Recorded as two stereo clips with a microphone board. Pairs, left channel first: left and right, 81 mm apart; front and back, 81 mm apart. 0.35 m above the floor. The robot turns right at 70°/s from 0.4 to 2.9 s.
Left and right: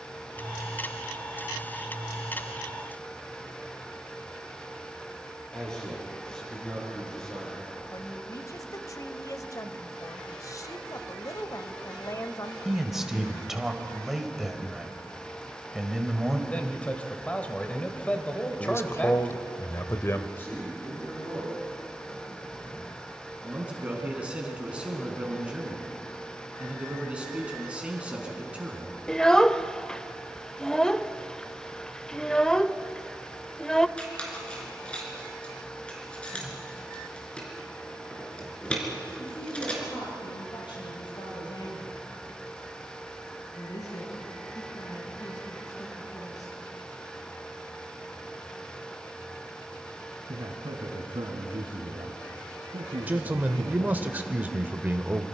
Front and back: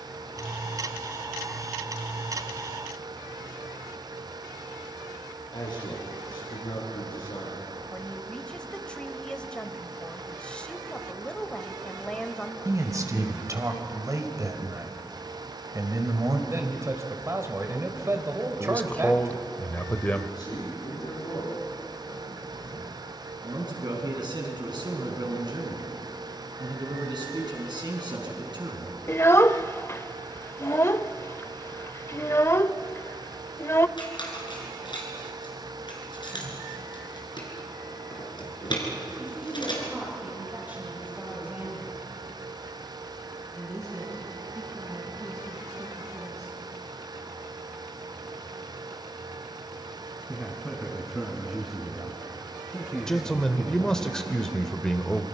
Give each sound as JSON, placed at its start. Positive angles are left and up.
{"t": 5.5, "sound": "a man speaking", "azimuth_deg": 10, "distance_m": 7.0}
{"t": 7.9, "sound": "a woman speaking", "azimuth_deg": 70, "distance_m": 1.2}
{"t": 12.7, "sound": "a man speaking", "azimuth_deg": -175, "distance_m": 1.9}
{"t": 16.5, "sound": "a man speaking", "azimuth_deg": 155, "distance_m": 1.9}
{"t": 18.6, "sound": "a man speaking", "azimuth_deg": 60, "distance_m": 1.0}
{"t": 20.4, "sound": "a man speaking", "azimuth_deg": 30, "distance_m": 6.5}
{"t": 23.4, "sound": "a man speaking", "azimuth_deg": -165, "distance_m": 4.5}
{"t": 29.1, "sound": "a child speaking", "azimuth_deg": 15, "distance_m": 0.5}
{"t": 34.0, "sound": "a squeak", "azimuth_deg": 15, "distance_m": 3.5}
{"t": 39.2, "sound": "a woman speaking", "azimuth_deg": 110, "distance_m": 8.5}
{"t": 43.5, "sound": "a woman speaking", "azimuth_deg": 135, "distance_m": 4.5}
{"t": 50.3, "sound": "a man speaking", "azimuth_deg": -90, "distance_m": 2.5}
{"t": 53.1, "sound": "a man speaking", "azimuth_deg": -70, "distance_m": 0.9}